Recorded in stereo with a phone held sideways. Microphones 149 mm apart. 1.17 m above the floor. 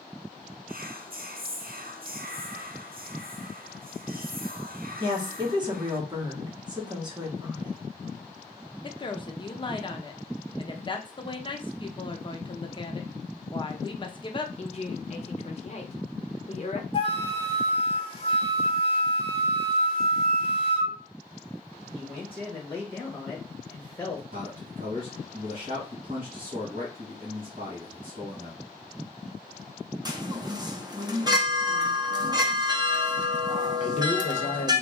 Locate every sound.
0.7 s whispering: 70° right (ahead or behind), 0.7 m
5.0 s a woman speaking: 30° right (ahead or behind), 1.2 m
8.8 s a woman speaking: 30° left (ahead or behind), 0.6 m
14.6 s a woman speaking: 45° left (ahead or behind), 0.6 m
16.9 s a flute: 35° left (ahead or behind), 0.9 m
21.8 s a man speaking: 10° left (ahead or behind), 1.1 m
24.3 s a man speaking: 50° right (ahead or behind), 1.4 m
30.1 s a chime: 25° right (ahead or behind), 0.7 m
33.8 s a man speaking: 50° left (ahead or behind), 0.7 m